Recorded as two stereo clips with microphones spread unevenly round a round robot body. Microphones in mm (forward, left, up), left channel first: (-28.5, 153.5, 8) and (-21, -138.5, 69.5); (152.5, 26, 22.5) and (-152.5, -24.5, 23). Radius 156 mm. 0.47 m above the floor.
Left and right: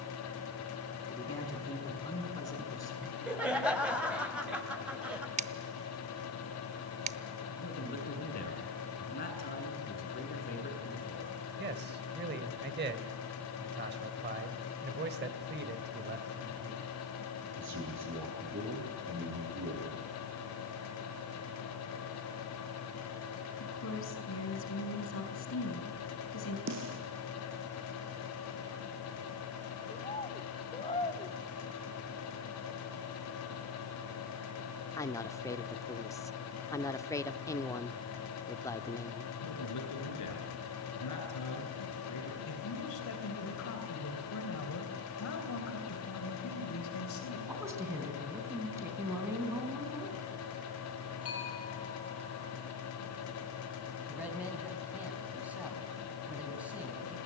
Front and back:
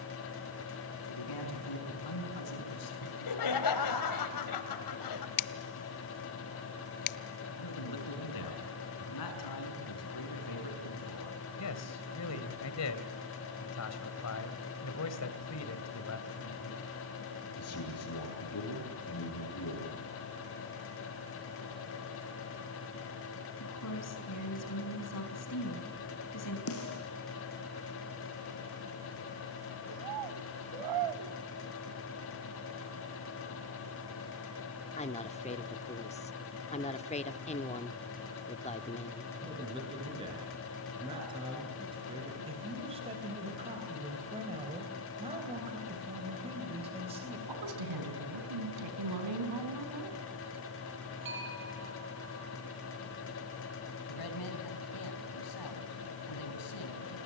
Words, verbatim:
Yes, really, I did, Natasha replied, in a voice that pleaded to be left alone. As soon as you lock the door, and then you reopen it. Of course, there is room in self-esteem, isn't there? I'm not afraid of the police. I'm not afraid of anyone, replied the man. Well, then look at your dad. I'm not telling you he's afraid of you. If you step into the coffee with a friend of it, now I'm gonna come to find out who you stay asleep. I'll stick him in bed and take him away and roll on with it. They made that camp themselves, but it was safe.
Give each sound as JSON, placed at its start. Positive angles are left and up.
{"t": 1.1, "sound": "a man speaking", "azimuth_deg": 15, "distance_m": 6.0}
{"t": 3.0, "sound": "laughter", "azimuth_deg": 0, "distance_m": 2.5}
{"t": 5.4, "sound": "scissors", "azimuth_deg": -15, "distance_m": 0.7}
{"t": 7.6, "sound": "a man speaking", "azimuth_deg": 30, "distance_m": 5.5}
{"t": 11.6, "sound": "a man speaking", "azimuth_deg": -30, "distance_m": 2.0}
{"t": 17.6, "sound": "a man speaking", "azimuth_deg": -35, "distance_m": 9.0}
{"t": 23.6, "sound": "a woman speaking", "azimuth_deg": 50, "distance_m": 4.5}
{"t": 26.7, "sound": "a snare drum", "azimuth_deg": -35, "distance_m": 4.0}
{"t": 29.9, "sound": "a bird", "azimuth_deg": 165, "distance_m": 1.1}
{"t": 35.0, "sound": "a woman speaking", "azimuth_deg": 50, "distance_m": 0.7}
{"t": 39.4, "sound": "a man speaking", "azimuth_deg": 115, "distance_m": 7.0}
{"t": 42.5, "sound": "a man speaking", "azimuth_deg": 120, "distance_m": 3.0}
{"t": 47.5, "sound": "a woman speaking", "azimuth_deg": -170, "distance_m": 4.0}
{"t": 51.2, "sound": "a bell", "azimuth_deg": 135, "distance_m": 6.0}
{"t": 54.1, "sound": "a man speaking", "azimuth_deg": 0, "distance_m": 4.0}